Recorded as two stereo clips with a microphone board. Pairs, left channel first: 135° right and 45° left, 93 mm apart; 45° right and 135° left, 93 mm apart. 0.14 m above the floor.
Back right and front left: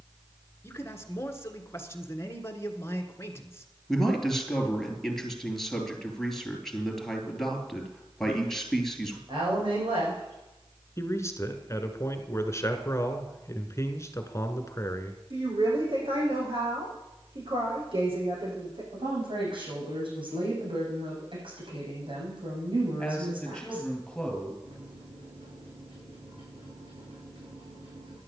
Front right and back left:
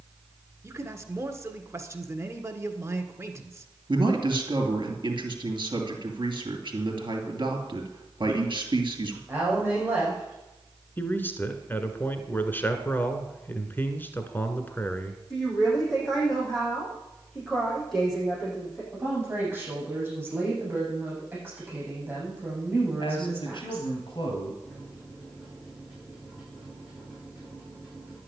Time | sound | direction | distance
0.6 | a man speaking | straight behind | 1.5 m
3.9 | a man speaking | 140° left | 2 m
9.3 | a woman speaking | 65° left | 5.5 m
11.0 | a man speaking | 100° right | 1.4 m
15.3 | a woman speaking | 40° left | 7 m
18.9 | a woman speaking | 60° left | 8 m
23.0 | a man speaking | 55° right | 3 m
24.6 | a microwave | 55° left | 6 m